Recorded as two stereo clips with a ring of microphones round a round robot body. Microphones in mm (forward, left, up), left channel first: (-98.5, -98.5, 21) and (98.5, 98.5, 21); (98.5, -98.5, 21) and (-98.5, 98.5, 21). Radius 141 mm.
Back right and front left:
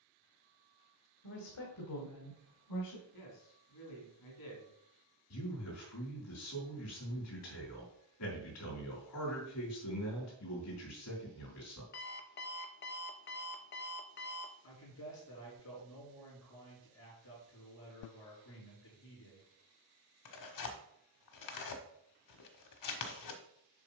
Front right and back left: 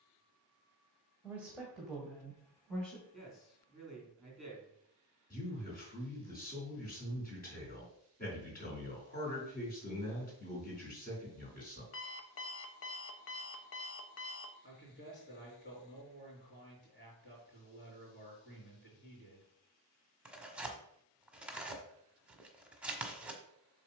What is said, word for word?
Respectable man. Russia. Yes, really, I did. You have freed the soul of your son with your tale. And if you tell me a harder case than that, you will get your second youngest son. I confess that I felt no more inclined to act up to the letter of our agreement than he did.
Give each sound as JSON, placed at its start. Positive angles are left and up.
{"t": 1.2, "sound": "a woman speaking", "azimuth_deg": -145, "distance_m": 1.4}
{"t": 3.1, "sound": "a man speaking", "azimuth_deg": -135, "distance_m": 4.0}
{"t": 5.3, "sound": "a man speaking", "azimuth_deg": -105, "distance_m": 4.5}
{"t": 11.9, "sound": "an alarm clock", "azimuth_deg": -85, "distance_m": 0.9}
{"t": 14.6, "sound": "a man speaking", "azimuth_deg": -95, "distance_m": 4.5}
{"t": 20.2, "sound": "tearing paper", "azimuth_deg": -140, "distance_m": 1.2}